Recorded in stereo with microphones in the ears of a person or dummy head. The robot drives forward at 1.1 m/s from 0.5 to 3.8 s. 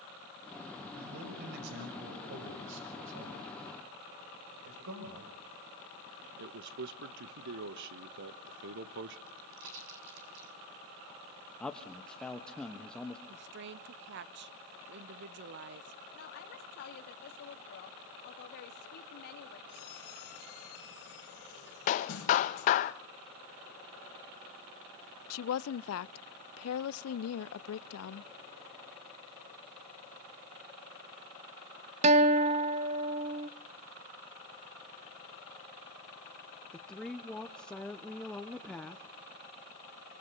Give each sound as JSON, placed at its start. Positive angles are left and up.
{"t": 1.0, "sound": "a man speaking", "side_deg": -55, "distance_m": 6.5}
{"t": 6.4, "sound": "a man speaking", "side_deg": -65, "distance_m": 1.3}
{"t": 9.3, "sound": "a pop", "side_deg": -70, "distance_m": 5.0}
{"t": 11.6, "sound": "a man speaking", "side_deg": 10, "distance_m": 1.2}
{"t": 13.3, "sound": "a woman speaking", "side_deg": -55, "distance_m": 0.6}
{"t": 16.1, "sound": "a woman speaking", "side_deg": 65, "distance_m": 2.5}
{"t": 19.7, "sound": "a squeak", "side_deg": 70, "distance_m": 5.5}
{"t": 21.9, "sound": "a clap", "side_deg": 45, "distance_m": 0.6}
{"t": 25.3, "sound": "a woman speaking", "side_deg": 75, "distance_m": 0.6}
{"t": 32.0, "sound": "a guitar", "side_deg": -40, "distance_m": 0.8}
{"t": 36.7, "sound": "a woman speaking", "side_deg": 0, "distance_m": 0.8}